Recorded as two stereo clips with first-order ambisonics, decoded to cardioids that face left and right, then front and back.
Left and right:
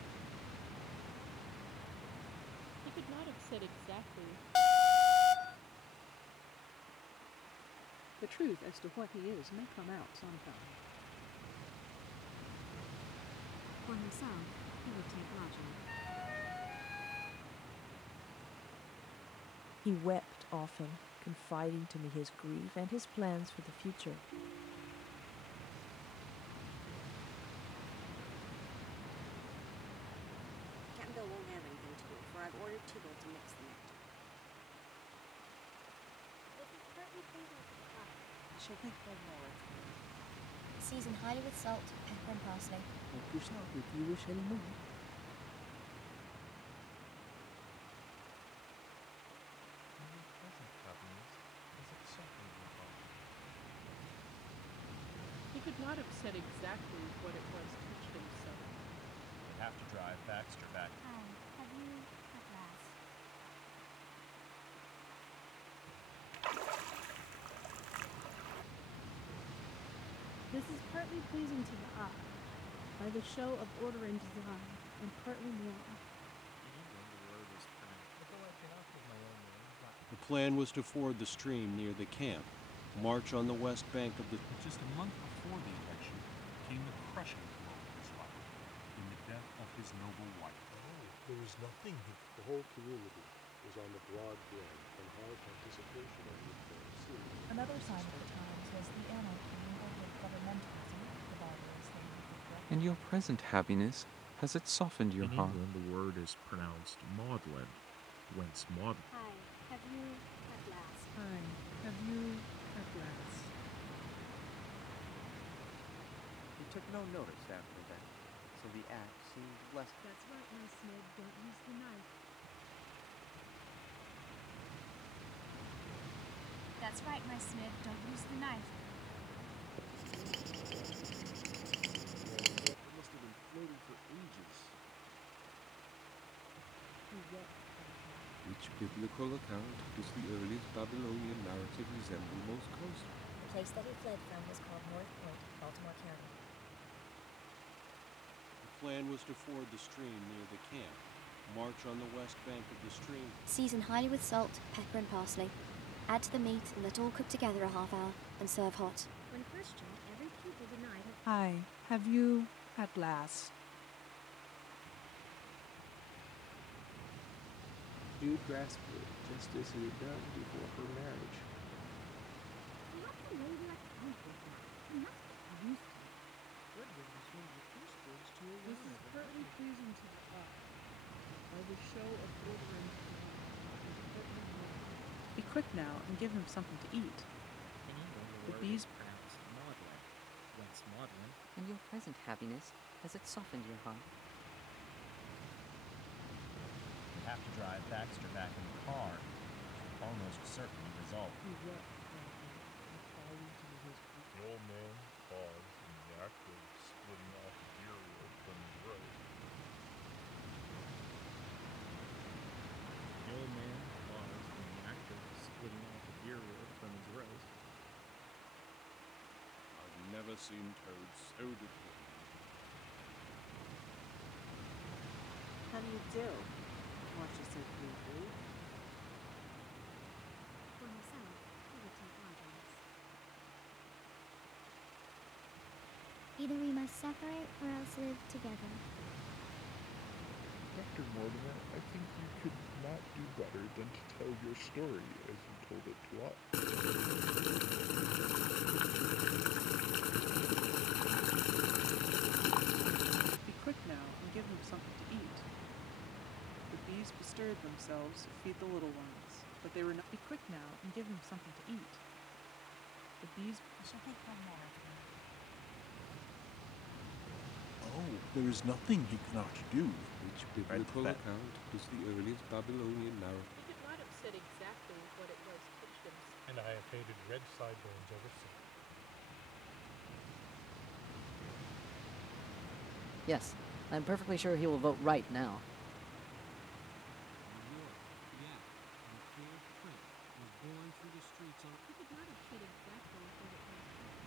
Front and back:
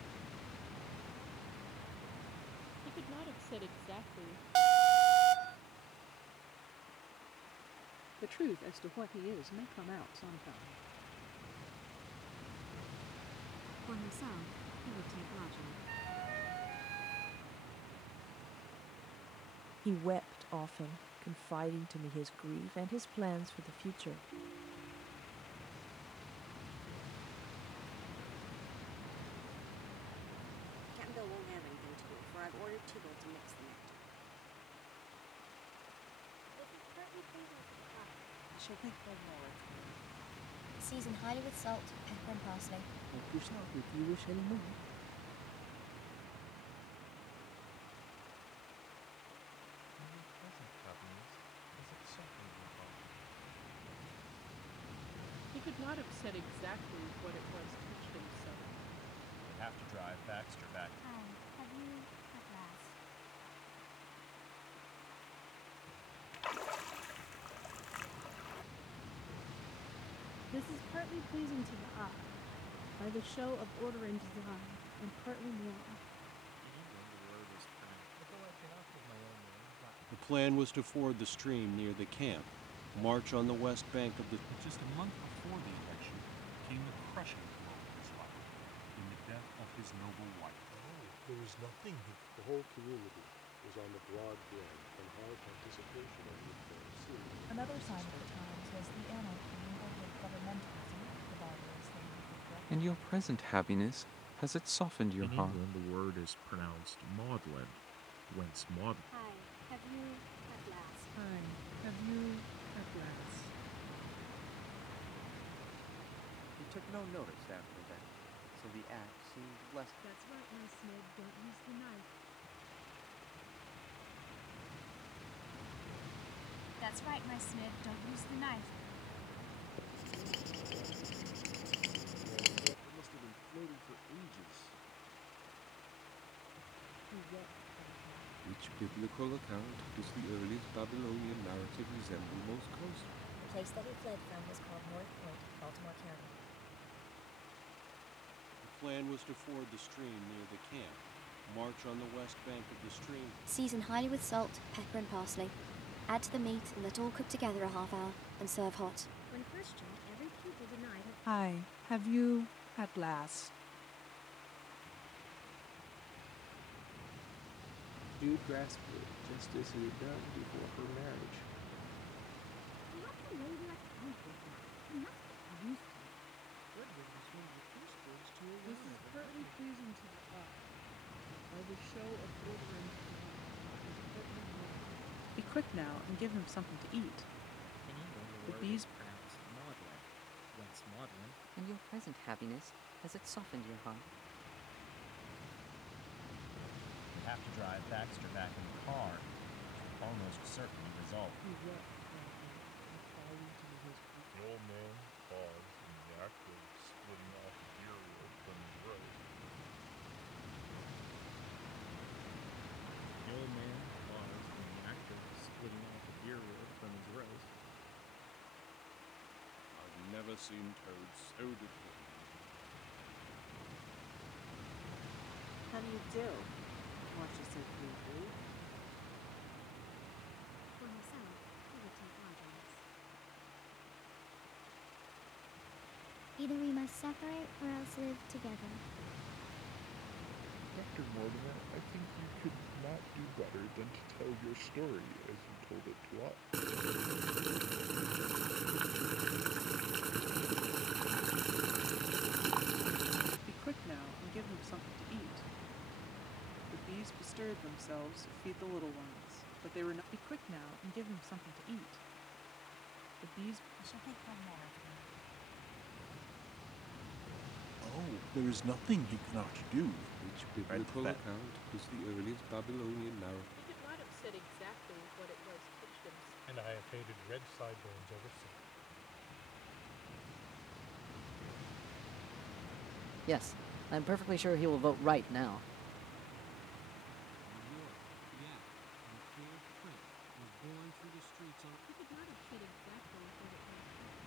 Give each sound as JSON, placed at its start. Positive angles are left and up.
{"t": 2.9, "sound": "a woman speaking", "azimuth_deg": -85}
{"t": 4.5, "sound": "an alarm", "azimuth_deg": 150}
{"t": 8.2, "sound": "a woman speaking", "azimuth_deg": 50}
{"t": 13.9, "sound": "a woman speaking", "azimuth_deg": 110}
{"t": 15.8, "sound": "a flute", "azimuth_deg": 170}
{"t": 19.9, "sound": "a woman speaking", "azimuth_deg": 130}
{"t": 24.3, "sound": "a ringtone", "azimuth_deg": -120}
{"t": 30.9, "sound": "a woman speaking", "azimuth_deg": -155}
{"t": 36.6, "sound": "a woman speaking", "azimuth_deg": 180}
{"t": 38.5, "sound": "a woman speaking", "azimuth_deg": -10}
{"t": 40.8, "sound": "a woman speaking", "azimuth_deg": -50}
{"t": 43.1, "sound": "a man speaking", "azimuth_deg": 175}
{"t": 50.0, "sound": "a man speaking", "azimuth_deg": 25}
{"t": 55.5, "sound": "a woman speaking", "azimuth_deg": -130}
{"t": 59.5, "sound": "a man speaking", "azimuth_deg": -105}
{"t": 61.0, "sound": "a woman speaking", "azimuth_deg": -40}
{"t": 66.3, "sound": "a splash", "azimuth_deg": -70}
{"t": 70.5, "sound": "a woman speaking", "azimuth_deg": 55}
{"t": 76.6, "sound": "a man speaking", "azimuth_deg": 165}
{"t": 78.2, "sound": "a man speaking", "azimuth_deg": 125}
{"t": 80.1, "sound": "a man speaking", "azimuth_deg": 170}
{"t": 84.5, "sound": "a man speaking", "azimuth_deg": 150}
{"t": 90.7, "sound": "a man speaking", "azimuth_deg": 135}
{"t": 92.4, "sound": "a man speaking", "azimuth_deg": 20}
{"t": 97.5, "sound": "a woman speaking", "azimuth_deg": -80}
{"t": 102.7, "sound": "a man speaking", "azimuth_deg": -95}
{"t": 105.2, "sound": "a man speaking", "azimuth_deg": -140}
{"t": 109.1, "sound": "a woman speaking", "azimuth_deg": 150}
{"t": 111.2, "sound": "a woman speaking", "azimuth_deg": 160}
{"t": 116.6, "sound": "a man speaking", "azimuth_deg": 120}
{"t": 120.0, "sound": "a woman speaking", "azimuth_deg": 35}
{"t": 126.8, "sound": "a woman speaking", "azimuth_deg": -25}
{"t": 129.8, "sound": "writing", "azimuth_deg": -30}
{"t": 132.8, "sound": "a man speaking", "azimuth_deg": -50}
{"t": 137.1, "sound": "a woman speaking", "azimuth_deg": -5}
{"t": 138.4, "sound": "a man speaking", "azimuth_deg": -155}
{"t": 143.4, "sound": "a woman speaking", "azimuth_deg": 65}
{"t": 148.6, "sound": "a man speaking", "azimuth_deg": -145}
{"t": 153.5, "sound": "a woman speaking", "azimuth_deg": -110}
{"t": 159.3, "sound": "a woman speaking", "azimuth_deg": -40}
{"t": 161.3, "sound": "a woman speaking", "azimuth_deg": 65}
{"t": 168.2, "sound": "a man speaking", "azimuth_deg": 25}
{"t": 172.9, "sound": "a woman speaking", "azimuth_deg": -75}
{"t": 176.8, "sound": "a man speaking", "azimuth_deg": 170}
{"t": 178.6, "sound": "a woman speaking", "azimuth_deg": -115}
{"t": 185.4, "sound": "a woman speaking", "azimuth_deg": 45}
{"t": 187.9, "sound": "a man speaking", "azimuth_deg": -85}
{"t": 191.6, "sound": "a man speaking", "azimuth_deg": -160}
{"t": 197.1, "sound": "a man speaking", "azimuth_deg": 20}
{"t": 201.4, "sound": "a woman speaking", "azimuth_deg": 165}
{"t": 204.3, "sound": "a man speaking", "azimuth_deg": 160}
{"t": 213.2, "sound": "a man speaking", "azimuth_deg": -20}
{"t": 219.7, "sound": "a man speaking", "azimuth_deg": 5}
{"t": 225.7, "sound": "a woman speaking", "azimuth_deg": 40}
{"t": 230.8, "sound": "a woman speaking", "azimuth_deg": 10}
{"t": 236.4, "sound": "a woman speaking", "azimuth_deg": -15}
{"t": 240.8, "sound": "a man speaking", "azimuth_deg": 150}
{"t": 246.5, "sound": "boiling", "azimuth_deg": 115}
{"t": 253.5, "sound": "a woman speaking", "azimuth_deg": -90}
{"t": 260.1, "sound": "a woman speaking", "azimuth_deg": -155}
{"t": 263.8, "sound": "a woman speaking", "azimuth_deg": 50}
{"t": 267.8, "sound": "a man speaking", "azimuth_deg": 130}
{"t": 270.2, "sound": "a man speaking", "azimuth_deg": 95}
{"t": 273.6, "sound": "a woman speaking", "azimuth_deg": -60}
{"t": 276.5, "sound": "a man speaking", "azimuth_deg": -65}
{"t": 283.3, "sound": "a man speaking", "azimuth_deg": -165}
{"t": 287.4, "sound": "a man speaking", "azimuth_deg": -130}
{"t": 291.9, "sound": "a woman speaking", "azimuth_deg": -20}